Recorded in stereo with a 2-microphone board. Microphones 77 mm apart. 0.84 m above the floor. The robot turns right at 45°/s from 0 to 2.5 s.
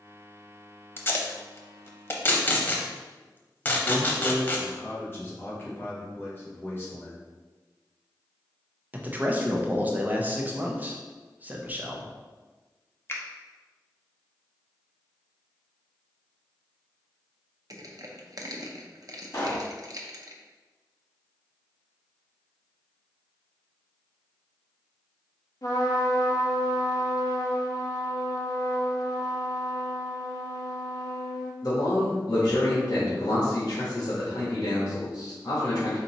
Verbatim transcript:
Homesteads and cottages occupy the place of wasteland. At the terrestrial poles, they last six months, said Michelle. The long, luxuriant, and glossy tresses of the tiny damsels often attract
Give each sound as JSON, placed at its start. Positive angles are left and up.
{"t": 1.0, "sound": "tape being pulled", "side_deg": 30, "distance_m": 0.7}
{"t": 3.9, "sound": "a man speaking", "side_deg": 25, "distance_m": 1.3}
{"t": 8.9, "sound": "a man speaking", "side_deg": -25, "distance_m": 0.7}
{"t": 13.1, "sound": "a finger snap", "side_deg": 35, "distance_m": 0.7}
{"t": 17.7, "sound": "crushing", "side_deg": -50, "distance_m": 0.6}
{"t": 19.3, "sound": "a pop", "side_deg": 35, "distance_m": 2.0}
{"t": 25.6, "sound": "a trumpet", "side_deg": 50, "distance_m": 0.8}
{"t": 31.6, "sound": "a man speaking", "side_deg": 60, "distance_m": 1.5}